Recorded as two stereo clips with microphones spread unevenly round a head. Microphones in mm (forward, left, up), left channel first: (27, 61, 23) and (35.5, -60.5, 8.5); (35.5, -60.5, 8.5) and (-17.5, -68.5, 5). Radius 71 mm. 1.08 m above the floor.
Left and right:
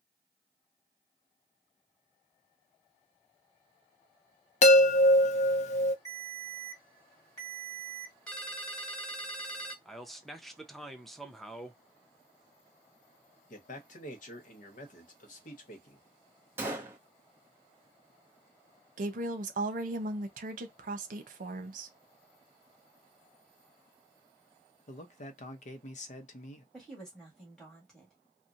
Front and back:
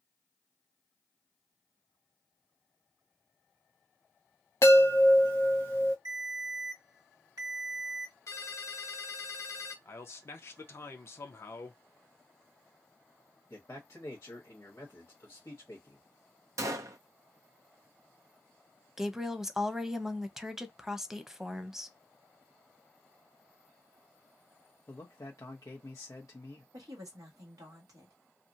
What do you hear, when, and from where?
4.6 s a chime: 70° left, 0.6 m
6.0 s a ringtone: 170° left, 1.5 m
8.3 s a ringtone: 15° left, 1.1 m
9.8 s a man speaking: straight ahead, 0.7 m
13.5 s a man speaking: 80° left, 1.0 m
16.6 s a gunshot: 165° right, 0.5 m
19.0 s a woman speaking: 90° right, 0.8 m
24.9 s a man speaking: 70° left, 0.7 m
26.7 s a woman speaking: straight behind, 1.3 m